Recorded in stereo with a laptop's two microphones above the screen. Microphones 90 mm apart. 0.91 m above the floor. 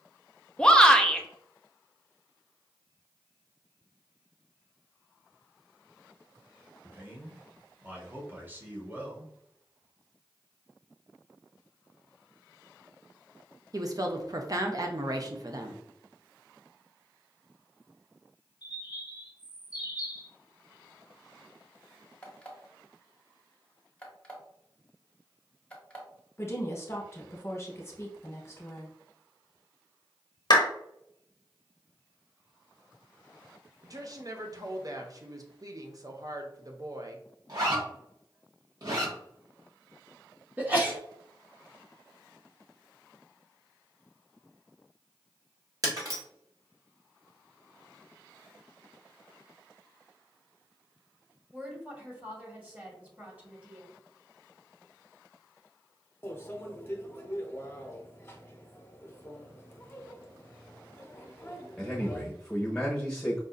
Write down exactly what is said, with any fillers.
Why? Vane, I hope I see you well. He was filled with profound admiration for them. Virginia stopped her before she could speak the next word. Patricia never told them she was pleading so hard for the boy. Word of what her father had said was brought to Medea. Oh, someone did it. Wow. At any rate, for humanity's sake,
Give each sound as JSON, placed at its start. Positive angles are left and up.
{"t": 0.6, "sound": "a shout", "side_deg": 10, "distance_m": 0.7}
{"t": 6.8, "sound": "a man speaking", "side_deg": -20, "distance_m": 0.8}
{"t": 13.7, "sound": "a woman speaking", "side_deg": -45, "distance_m": 0.7}
{"t": 18.6, "sound": "a bird", "side_deg": 45, "distance_m": 1.6}
{"t": 22.2, "sound": "an alarm clock", "side_deg": 10, "distance_m": 1.5}
{"t": 26.4, "sound": "a woman speaking", "side_deg": 30, "distance_m": 0.9}
{"t": 30.5, "sound": "a clap", "side_deg": 50, "distance_m": 0.8}
{"t": 33.8, "sound": "a woman speaking", "side_deg": -40, "distance_m": 0.6}
{"t": 37.5, "sound": "a zipper", "side_deg": -50, "distance_m": 1.9}
{"t": 40.6, "sound": "a sneeze", "side_deg": -20, "distance_m": 1.1}
{"t": 45.8, "sound": "breaking glass", "side_deg": -45, "distance_m": 1.7}
{"t": 51.5, "sound": "a woman speaking", "side_deg": -20, "distance_m": 2.0}
{"t": 56.2, "sound": "a microwave", "side_deg": 25, "distance_m": 0.6}
{"t": 61.8, "sound": "a man speaking", "side_deg": 10, "distance_m": 0.9}